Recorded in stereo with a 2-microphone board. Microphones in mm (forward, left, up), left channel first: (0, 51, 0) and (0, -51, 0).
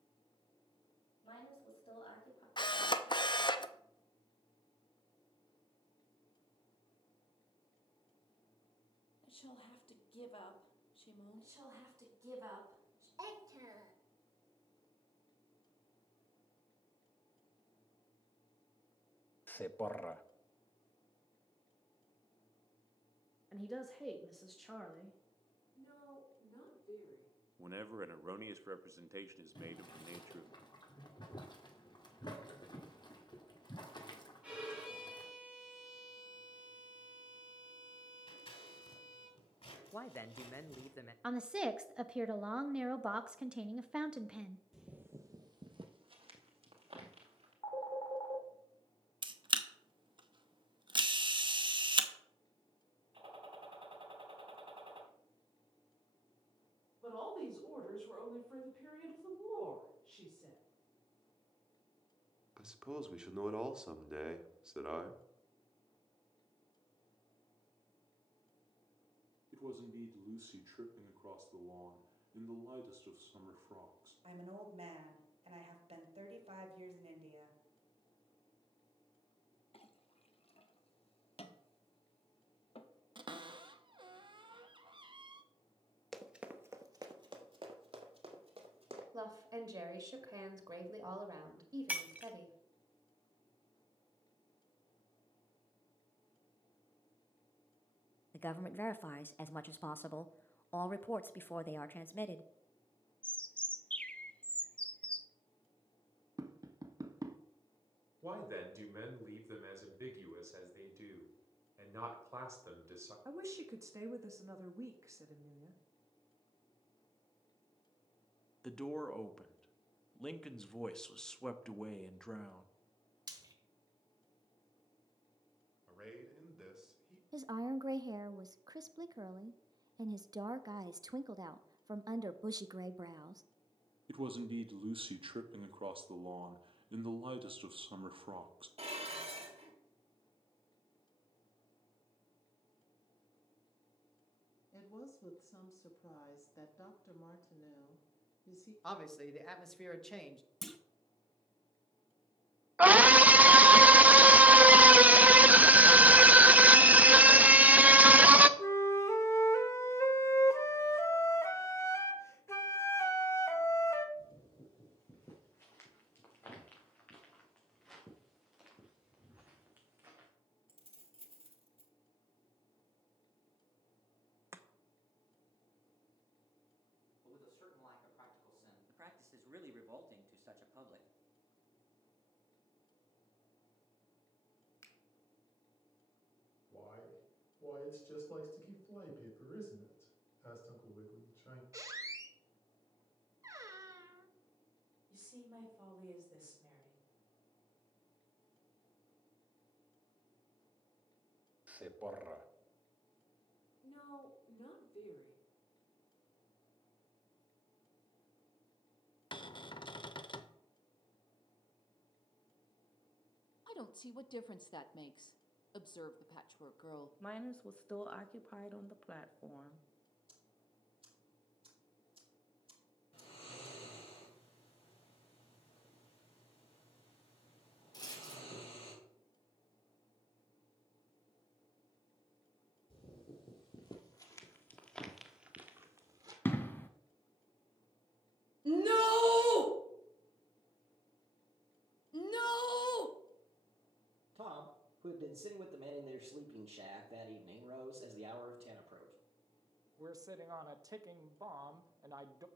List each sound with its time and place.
1.2 s a woman speaking: 60° left (ahead or behind), 5 m
2.6 s a camera shutter: 45° left (ahead or behind), 0.6 m
9.2 s a woman speaking: 60° left (ahead or behind), 1.6 m
11.4 s a woman speaking: 25° right (ahead or behind), 5 m
13.2 s a child speaking: 35° right (ahead or behind), 1.7 m
19.5 s a man speaking: 15° left (ahead or behind), 0.5 m
23.5 s a woman speaking: centre (ahead or behind), 1.0 m
25.8 s a woman speaking: 45° left (ahead or behind), 6 m
27.6 s a man speaking: 30° right (ahead or behind), 0.6 m
29.6 s boiling: 45° left (ahead or behind), 1.6 m
34.4 s a violin: 10° right (ahead or behind), 4 m
38.3 s scissors: 60° left (ahead or behind), 2 m
39.9 s a man speaking: 25° left (ahead or behind), 0.5 m
41.2 s a woman speaking: 10° right (ahead or behind), 0.6 m
44.7 s footsteps: 5° right (ahead or behind), 0.9 m; by 47.5 s 75° right (ahead or behind), 3 m
47.6 s a phone ringing: 55° left (ahead or behind), 2 m
49.2 s a camera shutter: 50° right (ahead or behind), 0.8 m
53.1 s a gunshot: 60° right (ahead or behind), 2 m
57.0 s a woman speaking: 10° left (ahead or behind), 3.5 m
62.6 s a man speaking: 10° right (ahead or behind), 1.1 m
69.5 s a man speaking: 40° right (ahead or behind), 1.4 m
74.2 s a woman speaking: 75° right (ahead or behind), 3 m
79.7 s a clink: 70° left (ahead or behind), 0.9 m
83.2 s a cupboard door: 50° right (ahead or behind), 0.8 m
86.1 s running footsteps: centre (ahead or behind), 1.0 m; by 89.0 s 70° right (ahead or behind), 3 m
89.1 s a woman speaking: 40° right (ahead or behind), 1.7 m
91.9 s breaking glass: 15° right (ahead or behind), 1.4 m
98.3 s a woman speaking: 20° left (ahead or behind), 0.6 m
103.2 s a bird: 15° left (ahead or behind), 0.6 m
106.4 s tapping: 35° right (ahead or behind), 0.8 m
108.2 s a man speaking: 25° right (ahead or behind), 2.5 m
113.2 s a woman speaking: 30° right (ahead or behind), 1.3 m
118.6 s a man speaking: 5° left (ahead or behind), 0.9 m
123.3 s frying: 40° right (ahead or behind), 1.5 m
125.9 s a man speaking: 5° right (ahead or behind), 2.5 m
127.3 s a woman speaking: 35° right (ahead or behind), 0.7 m
134.1 s a man speaking: 55° right (ahead or behind), 1.0 m
138.8 s dishes clattering: 75° right (ahead or behind), 2 m
144.7 s a woman speaking: 30° left (ahead or behind), 1.1 m
148.8 s a man speaking: 5° left (ahead or behind), 1.1 m
150.6 s a clunk: centre (ahead or behind), 0.8 m
152.8 s a scream: 15° right (ahead or behind), 0.6 m
158.6 s a flute: 25° left (ahead or behind), 0.9 m
164.2 s footsteps: 40° left (ahead or behind), 4.5 m; by 170.3 s 25° right (ahead or behind), 3 m
170.7 s keys jangling: 70° right (ahead or behind), 1.7 m
174.5 s chopping: 25° right (ahead or behind), 0.7 m
177.2 s a man speaking: 50° left (ahead or behind), 5.5 m
178.9 s a man speaking: 25° right (ahead or behind), 1.6 m
184.8 s a finger snap: 30° left (ahead or behind), 1.7 m
186.7 s a man speaking: 25° left (ahead or behind), 5 m
191.7 s a squeak: 30° right (ahead or behind), 0.9 m
195.1 s a woman speaking: 15° right (ahead or behind), 5 m
201.7 s a man speaking: 15° right (ahead or behind), 1.2 m
203.8 s a woman speaking: 70° left (ahead or behind), 2 m
209.3 s a cupboard door: 50° left (ahead or behind), 0.6 m
213.7 s a woman speaking: 45° left (ahead or behind), 0.6 m
217.2 s a woman speaking: 10° left (ahead or behind), 0.7 m
220.3 s ticking: 60° right (ahead or behind), 2 m
223.1 s snoring: 65° left (ahead or behind), 3.5 m
227.9 s a rattle: 40° left (ahead or behind), 2 m
232.9 s footsteps: 60° left (ahead or behind), 2 m; by 236.3 s 40° right (ahead or behind), 1.6 m
236.4 s an explosion: 20° left (ahead or behind), 0.9 m
238.7 s a shout: 45° right (ahead or behind), 1.8 m
242.1 s a shout: 45° left (ahead or behind), 0.7 m
244.3 s a man speaking: 75° right (ahead or behind), 1.5 m
250.0 s a man speaking: 35° right (ahead or behind), 0.8 m